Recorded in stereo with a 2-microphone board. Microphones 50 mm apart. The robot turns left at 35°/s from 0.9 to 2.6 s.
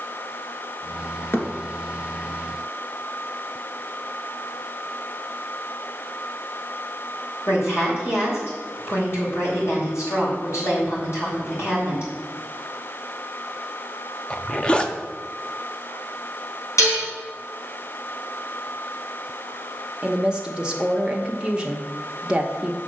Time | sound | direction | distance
1.3 | a thud | 50° left (ahead or behind) | 1.8 m
7.5 | a woman speaking | 65° left (ahead or behind) | 3.5 m
14.3 | a zipper | 20° left (ahead or behind) | 0.5 m
16.8 | dishes clattering | 85° left | 4 m
20.0 | a woman speaking | 15° right (ahead or behind) | 0.9 m